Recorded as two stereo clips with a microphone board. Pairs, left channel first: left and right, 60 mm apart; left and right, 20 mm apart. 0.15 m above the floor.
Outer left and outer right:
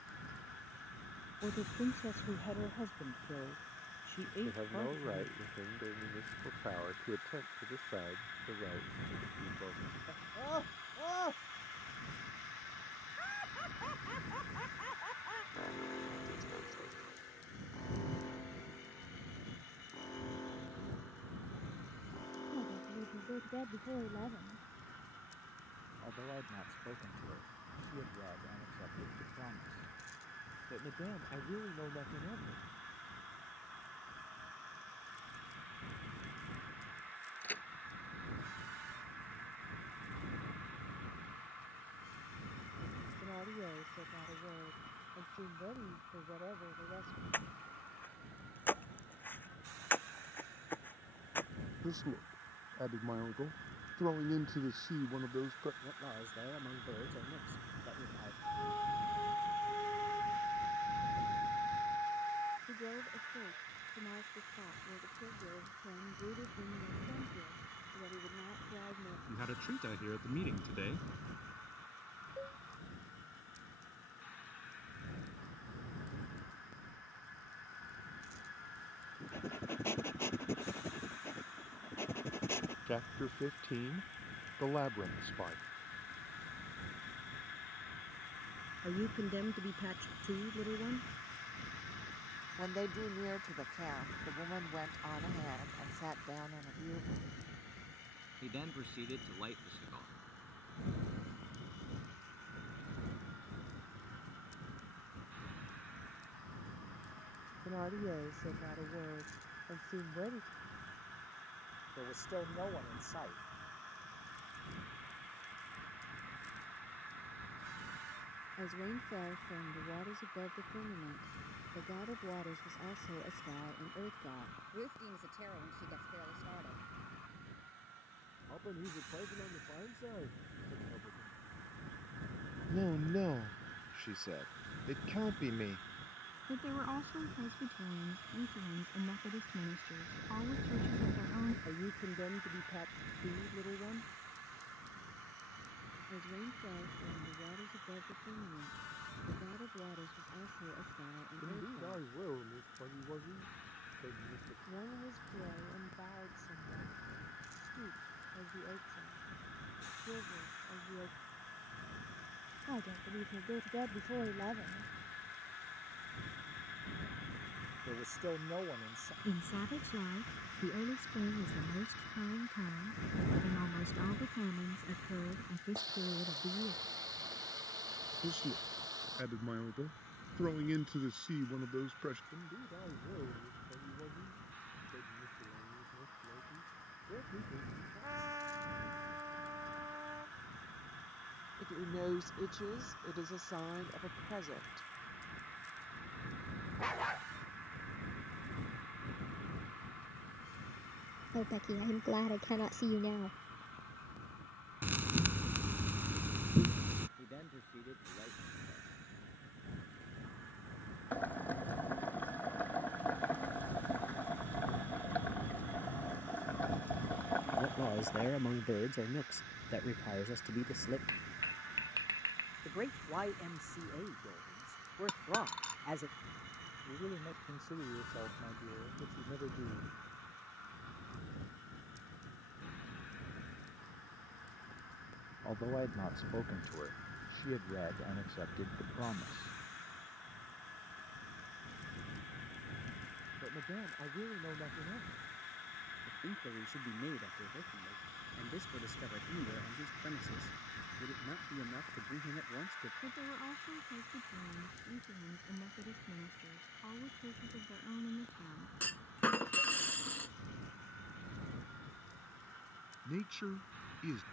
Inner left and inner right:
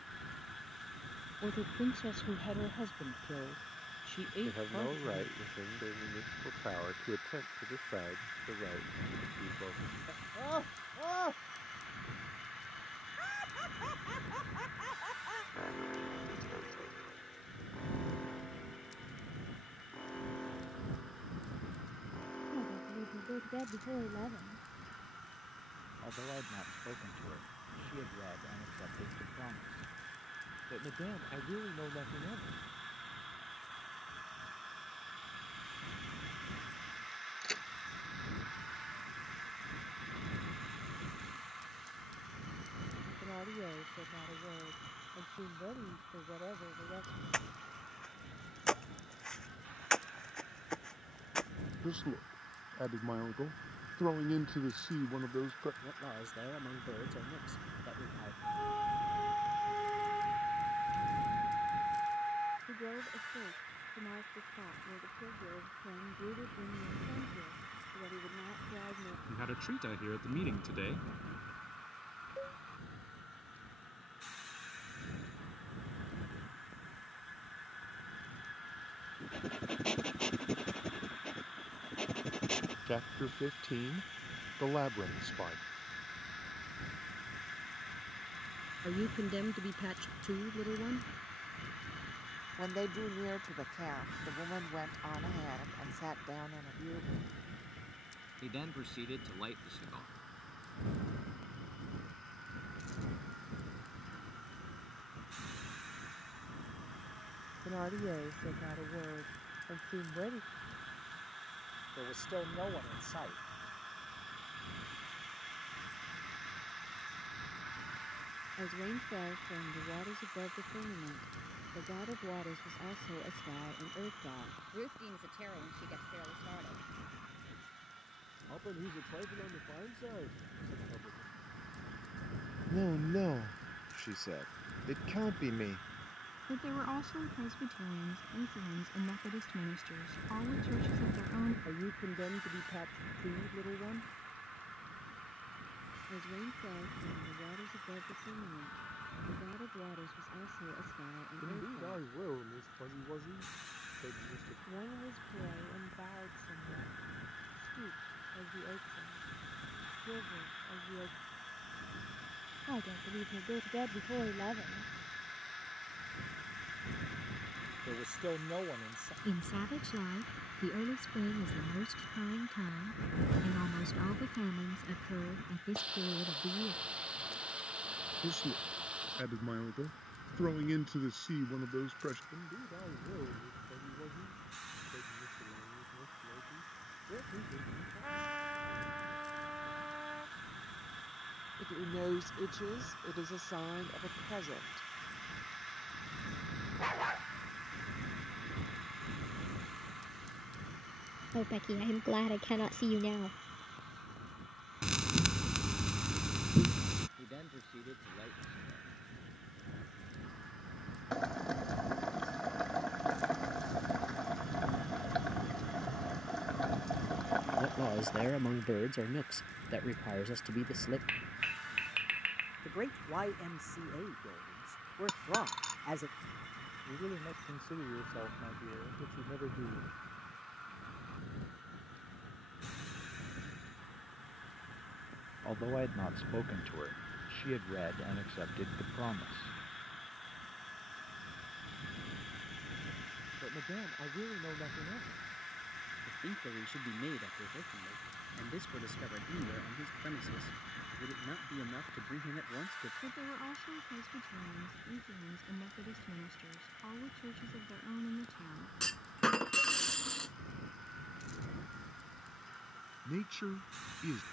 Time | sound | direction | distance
1.4 | a woman speaking | 40° left (ahead or behind) | ?
4.4 | a man speaking | 55° right (ahead or behind) | ?
10.1 | a scream | 65° left (ahead or behind) | ?
13.2 | laughter | 20° left (ahead or behind) | ?
15.5 | an alarm | 80° left | ?
22.5 | a woman speaking | 45° left (ahead or behind) | ?
26.0 | a man speaking | 70° right (ahead or behind) | ?
30.7 | a man speaking | 40° left (ahead or behind) | ?
37.4 | a crack | 30° left (ahead or behind) | ?
43.2 | a woman speaking | 65° right (ahead or behind) | ?
47.3 | breathing | 30° left (ahead or behind) | ?
51.8 | a man speaking | 70° right (ahead or behind) | ?
55.8 | a man speaking | 35° right (ahead or behind) | ?
58.4 | a flute | 40° left (ahead or behind) | ?
62.7 | a woman speaking | 50° left (ahead or behind) | ?
69.3 | a man speaking | 25° left (ahead or behind) | ?
72.4 | a cowbell | 20° right (ahead or behind) | ?
79.2 | breathing | 40° left (ahead or behind) | ?
82.9 | a man speaking | 25° left (ahead or behind) | ?
88.8 | a woman speaking | 40° right (ahead or behind) | ?
92.6 | a woman speaking | centre (ahead or behind) | ?
98.4 | a man speaking | 25° right (ahead or behind) | ?
107.7 | a woman speaking | 75° right (ahead or behind) | ?
112.0 | a man speaking | 45° left (ahead or behind) | ?
118.6 | a woman speaking | 55° left (ahead or behind) | ?
124.7 | a woman speaking | 60° right (ahead or behind) | ?
128.5 | a man speaking | 45° left (ahead or behind) | ?
132.7 | a man speaking | 10° right (ahead or behind) | ?
136.5 | a woman speaking | 30° right (ahead or behind) | ?
141.7 | a woman speaking | 45° left (ahead or behind) | ?
146.1 | a woman speaking | 15° right (ahead or behind) | ?
151.4 | a man speaking | 30° left (ahead or behind) | ?
154.7 | a woman speaking | 70° left (ahead or behind) | ?
162.7 | a woman speaking | 70° right (ahead or behind) | ?
167.9 | a man speaking | 55° right (ahead or behind) | ?
169.2 | a woman speaking | 40° left (ahead or behind) | ?
175.8 | a hiss | 75° right (ahead or behind) | ?
178.2 | a man speaking | 15° right (ahead or behind) | ?
182.3 | a man speaking | 75° left (ahead or behind) | ?
187.9 | a trumpet | 60° right (ahead or behind) | ?
191.6 | a woman speaking | 10° right (ahead or behind) | ?
196.8 | a dog barking | 10° left (ahead or behind) | ?
201.3 | a woman speaking | 65° left (ahead or behind) | ?
204.8 | a thud | 35° right (ahead or behind) | ?
207.2 | a man speaking | 35° left (ahead or behind) | ?
211.1 | boiling | 30° left (ahead or behind) | ?
217.6 | a man speaking | 45° left (ahead or behind) | ?
221.1 | a clap | 75° right (ahead or behind) | ?
222.7 | a man speaking | 5° right (ahead or behind) | ?
225.1 | a dropped coin | 20° left (ahead or behind) | ?
226.8 | a man speaking | 75° left (ahead or behind) | ?
235.4 | a man speaking | 80° left | ?
243.4 | a man speaking | 50° right (ahead or behind) | ?
246.1 | a man speaking | 55° left (ahead or behind) | ?
253.0 | a woman speaking | 35° left (ahead or behind) | ?
258.8 | a clunk | 30° left (ahead or behind) | ?
263.1 | a man speaking | 5° right (ahead or behind) | ?